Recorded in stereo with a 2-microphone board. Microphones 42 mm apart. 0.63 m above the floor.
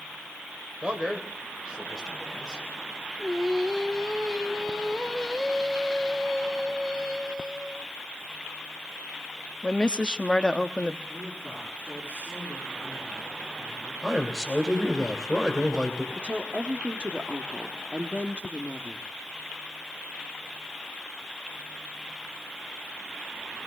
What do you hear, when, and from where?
0.8 s a man speaking: 25° right (ahead or behind), 2 m
3.2 s singing: 10° right (ahead or behind), 0.7 m
9.6 s a woman speaking: 25° left (ahead or behind), 0.6 m
11.1 s a man speaking: 45° right (ahead or behind), 8.5 m
14.0 s a man speaking: centre (ahead or behind), 2.5 m
16.1 s a woman speaking: 35° right (ahead or behind), 0.9 m